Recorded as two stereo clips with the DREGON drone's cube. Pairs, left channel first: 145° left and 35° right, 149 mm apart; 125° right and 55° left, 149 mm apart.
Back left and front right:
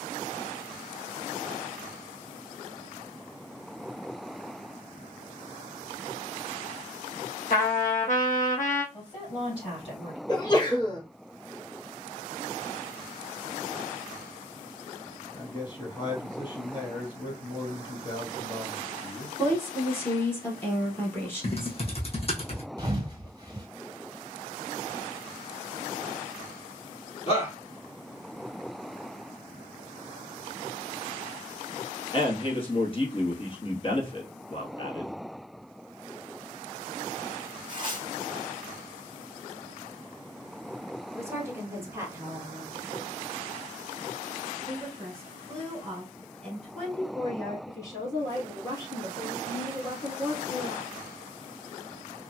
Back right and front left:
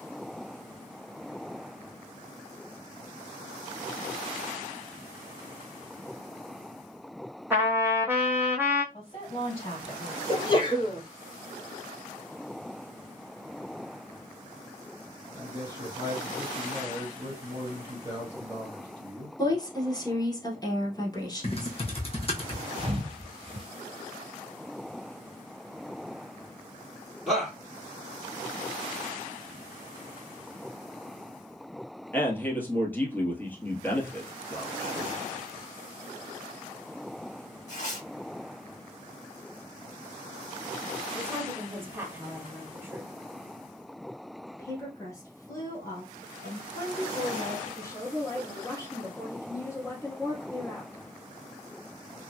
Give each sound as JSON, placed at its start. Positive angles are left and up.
{"t": 7.5, "sound": "a trumpet", "azimuth_deg": 130, "distance_m": 1.0}
{"t": 8.9, "sound": "a woman speaking", "azimuth_deg": -170, "distance_m": 2.5}
{"t": 10.3, "sound": "a sneeze", "azimuth_deg": -165, "distance_m": 2.0}
{"t": 15.3, "sound": "a man speaking", "azimuth_deg": 110, "distance_m": 2.0}
{"t": 19.4, "sound": "a woman speaking", "azimuth_deg": -155, "distance_m": 1.3}
{"t": 21.4, "sound": "typing on a keyboard", "azimuth_deg": -170, "distance_m": 0.9}
{"t": 22.8, "sound": "a thud", "azimuth_deg": 20, "distance_m": 1.0}
{"t": 27.3, "sound": "a shout", "azimuth_deg": 145, "distance_m": 2.0}
{"t": 32.1, "sound": "a man speaking", "azimuth_deg": 165, "distance_m": 1.3}
{"t": 37.7, "sound": "tearing paper", "azimuth_deg": -90, "distance_m": 0.8}
{"t": 41.1, "sound": "a woman speaking", "azimuth_deg": 5, "distance_m": 1.1}
{"t": 44.5, "sound": "a woman speaking", "azimuth_deg": -140, "distance_m": 1.6}
{"t": 47.7, "sound": "a woman speaking", "azimuth_deg": -175, "distance_m": 1.9}